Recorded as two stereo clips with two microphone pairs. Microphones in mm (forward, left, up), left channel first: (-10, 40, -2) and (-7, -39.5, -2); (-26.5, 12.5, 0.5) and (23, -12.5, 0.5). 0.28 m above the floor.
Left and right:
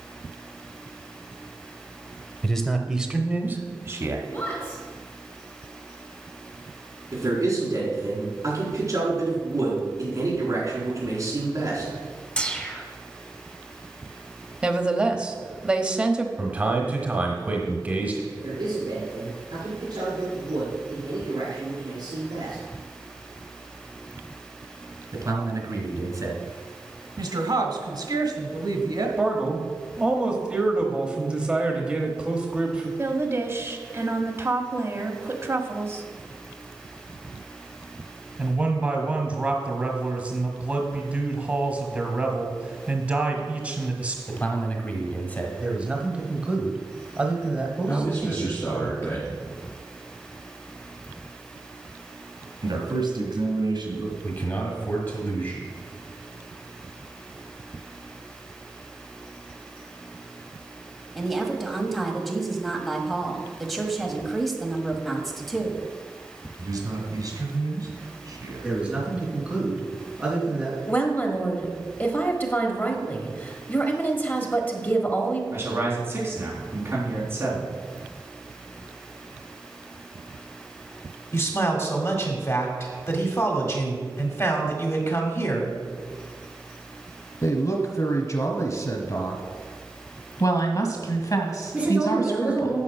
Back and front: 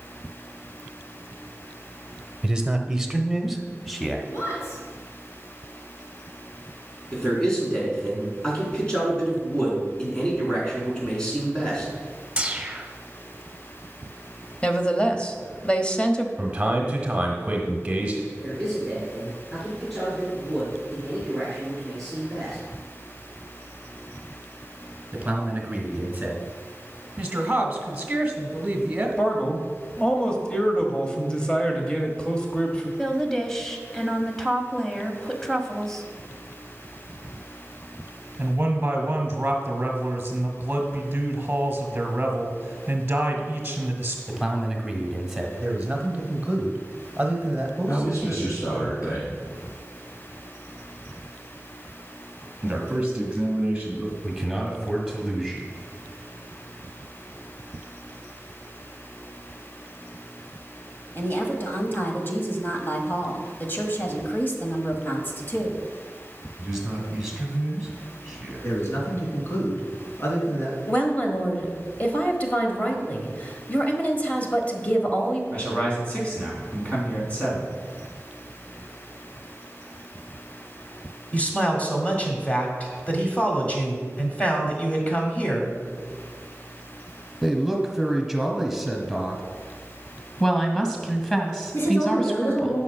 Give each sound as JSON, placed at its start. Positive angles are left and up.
{"t": 2.4, "sound": "a man speaking", "azimuth_deg": 25, "distance_m": 0.9}
{"t": 4.3, "sound": "a woman speaking", "azimuth_deg": 145, "distance_m": 2.5}
{"t": 7.1, "sound": "a man speaking", "azimuth_deg": -130, "distance_m": 3.5}
{"t": 12.4, "sound": "a whoosh", "azimuth_deg": 30, "distance_m": 1.1}
{"t": 14.6, "sound": "a woman speaking", "azimuth_deg": -155, "distance_m": 1.0}
{"t": 16.4, "sound": "a man speaking", "azimuth_deg": -45, "distance_m": 1.2}
{"t": 18.3, "sound": "a man speaking", "azimuth_deg": -115, "distance_m": 3.5}
{"t": 25.1, "sound": "a man speaking", "azimuth_deg": -75, "distance_m": 2.0}
{"t": 27.2, "sound": "a woman speaking", "azimuth_deg": -90, "distance_m": 1.7}
{"t": 29.2, "sound": "a man speaking", "azimuth_deg": -150, "distance_m": 1.2}
{"t": 33.0, "sound": "a woman speaking", "azimuth_deg": -125, "distance_m": 1.3}
{"t": 38.4, "sound": "a man speaking", "azimuth_deg": -40, "distance_m": 1.1}
{"t": 44.3, "sound": "a man speaking", "azimuth_deg": 65, "distance_m": 1.6}
{"t": 45.6, "sound": "a man speaking", "azimuth_deg": -45, "distance_m": 1.3}
{"t": 47.9, "sound": "a man speaking", "azimuth_deg": 155, "distance_m": 3.5}
{"t": 52.6, "sound": "a man speaking", "azimuth_deg": -90, "distance_m": 2.5}
{"t": 54.2, "sound": "a man speaking", "azimuth_deg": 70, "distance_m": 1.7}
{"t": 61.1, "sound": "a woman speaking", "azimuth_deg": 180, "distance_m": 1.5}
{"t": 66.6, "sound": "a man speaking", "azimuth_deg": -105, "distance_m": 2.5}
{"t": 68.6, "sound": "a man speaking", "azimuth_deg": -165, "distance_m": 3.5}
{"t": 70.9, "sound": "a woman speaking", "azimuth_deg": 130, "distance_m": 1.3}
{"t": 75.5, "sound": "a man speaking", "azimuth_deg": -145, "distance_m": 3.5}
{"t": 81.3, "sound": "a man speaking", "azimuth_deg": 110, "distance_m": 1.8}
{"t": 87.4, "sound": "a man speaking", "azimuth_deg": 60, "distance_m": 1.5}
{"t": 90.4, "sound": "a woman speaking", "azimuth_deg": 80, "distance_m": 2.0}
{"t": 91.7, "sound": "a woman speaking", "azimuth_deg": -165, "distance_m": 3.0}